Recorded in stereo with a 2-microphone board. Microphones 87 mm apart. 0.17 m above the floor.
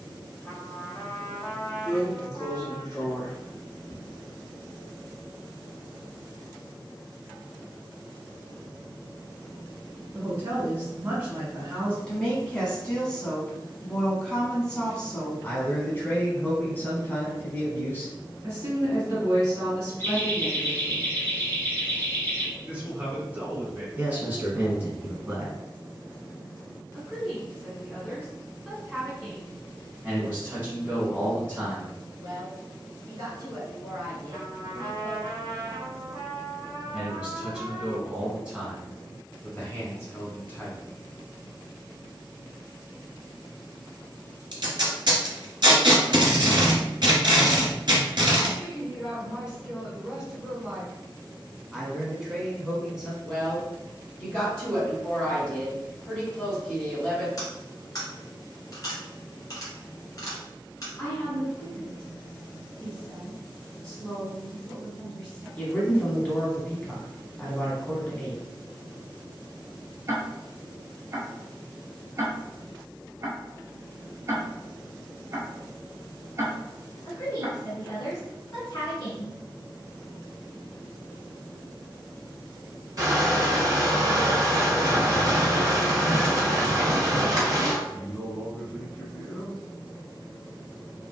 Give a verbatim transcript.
In the closet drawer. The hotel is much like a house. To make Castile soap, boil common soft soap. I learned the trade, hoping sometime to be of use. As soon as the boys saw the splendid necklace. This will have a double advantage. Yes, Mister Bennington, he replied. Agreed, said the others. Let's have a game. And it was touch and go all the time. Well, we got to it before I did. And it was touch and go all the time, with the hands held tightly. My skill at the rest of her life. I learned the trade, hoping some. Well, you got to it before I did. Pretty close to the eleventh. I have no food, he said, slowly, but with understanding. He had ridden from the door of the Peacock at about a quarter to eight.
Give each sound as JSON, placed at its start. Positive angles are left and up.
{"t": 0.4, "sound": "a trumpet", "side_deg": 25, "distance_m": 1.8}
{"t": 1.9, "sound": "a drawer", "side_deg": 30, "distance_m": 1.7}
{"t": 10.1, "sound": "a woman speaking", "side_deg": -25, "distance_m": 1.3}
{"t": 12.1, "sound": "a woman speaking", "side_deg": 10, "distance_m": 1.1}
{"t": 15.4, "sound": "a man speaking", "side_deg": 25, "distance_m": 1.3}
{"t": 18.4, "sound": "a woman speaking", "side_deg": -35, "distance_m": 1.7}
{"t": 20.0, "sound": "laughter", "side_deg": 25, "distance_m": 1.0}
{"t": 22.6, "sound": "a man speaking", "side_deg": -15, "distance_m": 1.4}
{"t": 24.0, "sound": "a man speaking", "side_deg": -20, "distance_m": 1.6}
{"t": 26.9, "sound": "a woman speaking", "side_deg": -10, "distance_m": 1.1}
{"t": 30.0, "sound": "a man speaking", "side_deg": -20, "distance_m": 1.4}
{"t": 32.2, "sound": "a woman speaking", "side_deg": -40, "distance_m": 1.8}
{"t": 34.3, "sound": "a trumpet", "side_deg": -55, "distance_m": 1.7}
{"t": 36.9, "sound": "a man speaking", "side_deg": -10, "distance_m": 1.2}
{"t": 39.4, "sound": "a man speaking", "side_deg": 25, "distance_m": 1.3}
{"t": 44.5, "sound": "tape being pulled", "side_deg": -60, "distance_m": 1.5}
{"t": 48.6, "sound": "a woman speaking", "side_deg": -5, "distance_m": 1.5}
{"t": 51.7, "sound": "a man speaking", "side_deg": -5, "distance_m": 1.1}
{"t": 53.2, "sound": "a woman speaking", "side_deg": 10, "distance_m": 1.6}
{"t": 57.4, "sound": "cutlery clinking", "side_deg": 45, "distance_m": 1.4}
{"t": 61.0, "sound": "a woman speaking", "side_deg": 10, "distance_m": 1.6}
{"t": 65.6, "sound": "a man speaking", "side_deg": 10, "distance_m": 1.1}
{"t": 70.1, "sound": "ticking", "side_deg": -40, "distance_m": 0.8}
{"t": 77.0, "sound": "a woman speaking", "side_deg": 50, "distance_m": 1.6}
{"t": 83.0, "sound": "crushing", "side_deg": -45, "distance_m": 2.0}
{"t": 87.9, "sound": "a man speaking", "side_deg": 20, "distance_m": 1.3}